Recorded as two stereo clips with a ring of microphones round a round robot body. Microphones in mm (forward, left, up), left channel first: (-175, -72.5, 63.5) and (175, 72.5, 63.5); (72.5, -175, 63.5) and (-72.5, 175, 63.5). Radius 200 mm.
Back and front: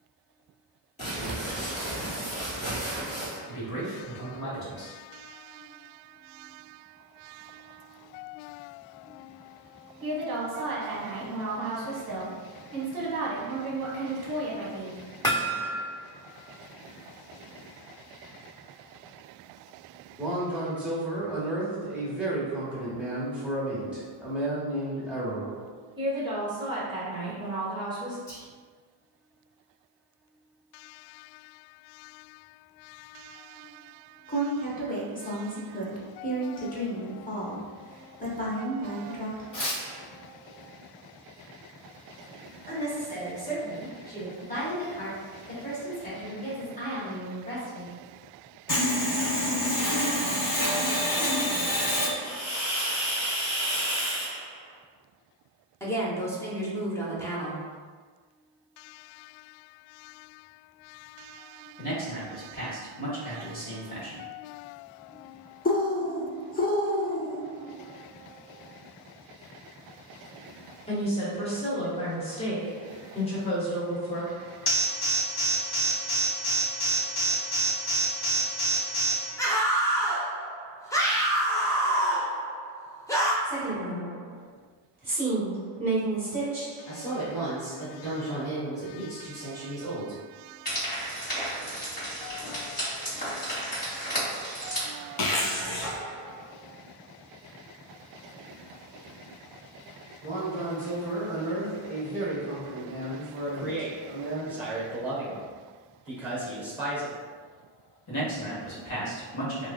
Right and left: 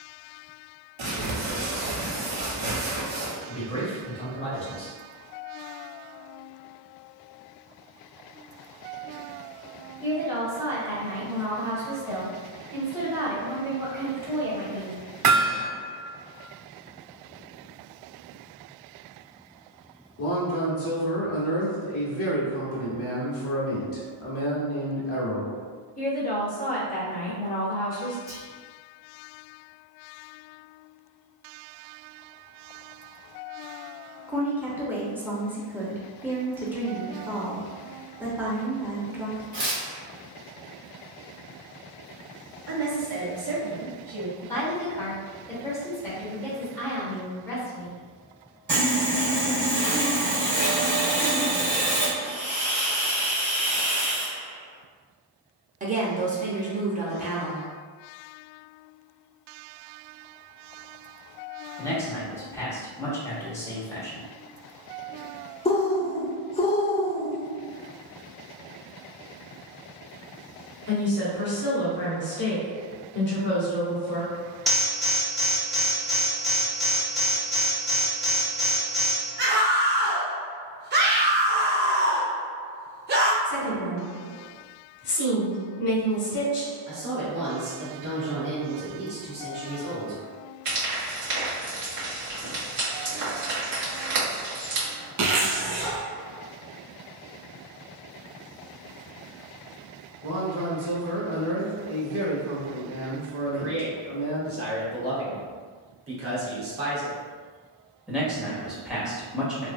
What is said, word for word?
Be brief and come to my business. You the doll saw it that night when all the house was still, and stood about it wondering what kind of toy it might be. Long John Silver unearthed a very competent man for a mate, a man named Arrow. Here the doll saw it that night when all the house was... Corny kept awake as long as he could, fearing to dream and fall, but by and by dropped. Unnecessary, certainly, Jude. Light in the car, the first inspector who gets his eye on you will arrest me. Again, those fingers moved on the panel. The next night was passed much after the same fashion. And you said Priscilla by mistake, interposed Oglethorpe. Second one. Seemed, making a stitch. I saw it once, but the Donjon Inn was at least two centuries old. Long John Silver unearthed a very competent man for a create a man desired the loving, because he despised it. The next night was passed much after.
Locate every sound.
1.0 s crumpling: 130° left, 1.9 m
3.5 s a man speaking: 140° right, 1.6 m
10.0 s a woman speaking: 45° left, 1.0 m
15.2 s hammering: 125° left, 2.0 m
20.2 s a man speaking: 60° right, 1.1 m
26.0 s a woman speaking: 40° right, 1.0 m
28.3 s whispering: 170° right, 1.4 m
34.3 s a woman speaking: 170° right, 0.8 m
39.5 s tearing paper: 175° left, 1.4 m
42.7 s a woman speaking: 140° left, 2.0 m
44.4 s a woman speaking: 140° right, 1.2 m
48.7 s sawing: 165° left, 1.9 m
52.2 s a hiss: 165° right, 1.8 m
55.8 s a woman speaking: 130° left, 0.9 m
61.8 s a man speaking: 140° right, 1.2 m
65.7 s a bird: 125° right, 0.7 m
70.9 s a woman speaking: 95° right, 1.2 m
74.7 s an alarm: 160° right, 1.0 m
79.4 s a scream: 130° left, 0.9 m
83.4 s a woman speaking: 40° right, 1.5 m
86.9 s a woman speaking: 125° left, 1.3 m
90.7 s frying: 140° left, 2.0 m
95.2 s a zipper: 165° left, 0.9 m
100.2 s a man speaking: 100° left, 1.7 m
103.5 s a man speaking: 105° left, 1.4 m
108.1 s a man speaking: 160° right, 1.3 m